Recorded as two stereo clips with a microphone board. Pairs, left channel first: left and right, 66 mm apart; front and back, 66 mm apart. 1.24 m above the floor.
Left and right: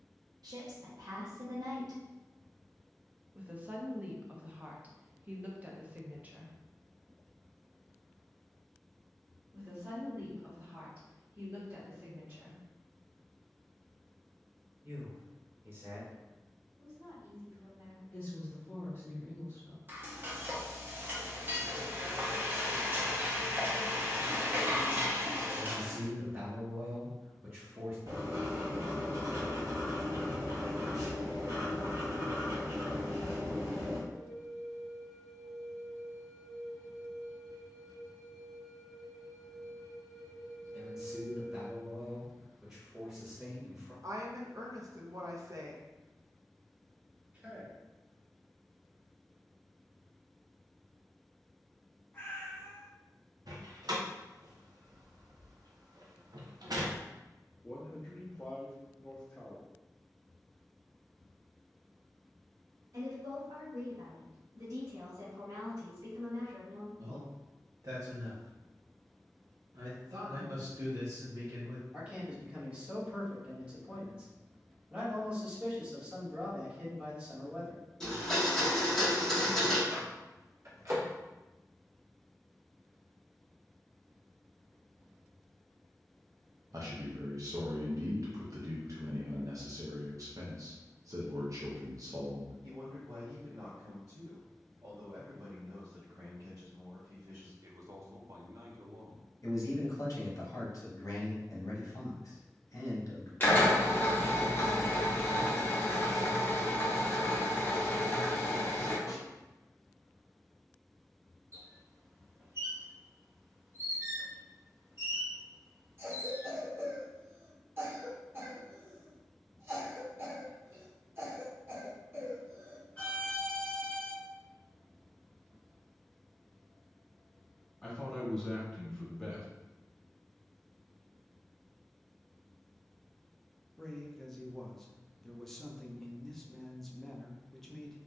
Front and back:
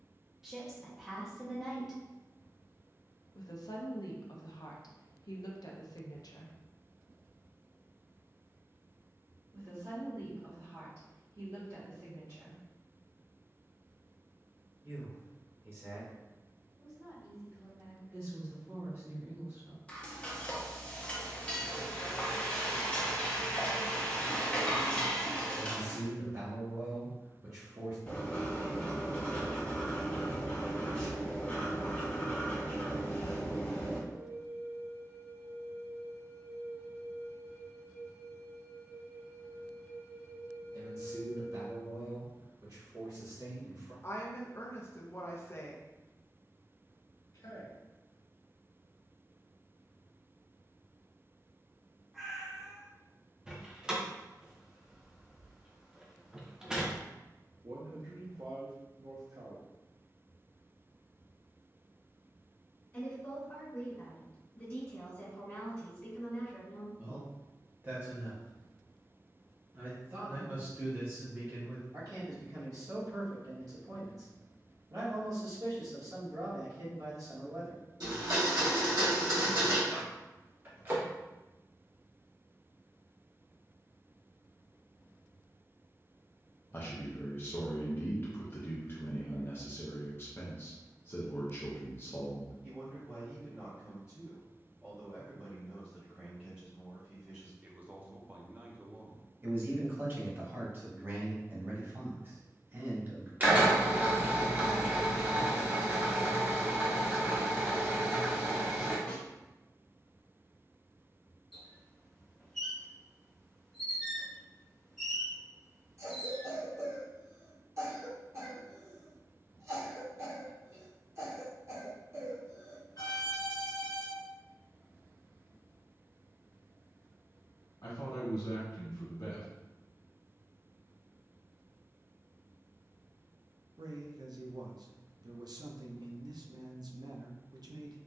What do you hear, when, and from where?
0.4 s a woman speaking: 95° right, 0.6 m
3.4 s a woman speaking: 20° right, 0.6 m
9.5 s a woman speaking: 150° right, 1.4 m
14.8 s a man speaking: 135° right, 1.1 m
16.8 s a woman speaking: 140° right, 1.7 m
18.1 s a woman speaking: 130° left, 0.8 m
19.9 s frying: 60° right, 0.6 m
25.6 s a man speaking: 145° right, 0.8 m
28.1 s writing: 75° right, 1.7 m
34.1 s a flute: 170° right, 2.0 m
40.7 s a man speaking: 170° right, 1.3 m
44.0 s a woman speaking: 55° right, 0.6 m
47.3 s a man speaking: 20° right, 1.1 m
52.1 s a cat meowing: 90° left, 0.8 m
53.5 s a door slam: 100° right, 0.6 m
57.6 s a man speaking: 155° left, 0.5 m
62.9 s a woman speaking: 55° right, 1.3 m
67.0 s a man speaking: 120° right, 0.7 m
71.9 s a man speaking: 160° right, 1.4 m
78.0 s a blender: 170° left, 1.3 m
79.9 s a microwave: 125° right, 0.9 m
86.7 s a man speaking: 55° right, 0.5 m
92.6 s a man speaking: 105° right, 1.0 m
97.6 s a man speaking: 115° right, 0.6 m
99.4 s a man speaking: 125° left, 0.9 m
103.4 s a drill: 130° left, 0.7 m
109.1 s a snare drum: 65° left, 0.7 m
111.5 s a squeak: 85° right, 1.2 m
116.0 s a cough: 140° right, 1.4 m
123.0 s a violin: 25° left, 1.0 m
127.8 s a man speaking: 10° left, 1.2 m
133.8 s a man speaking: 175° left, 0.5 m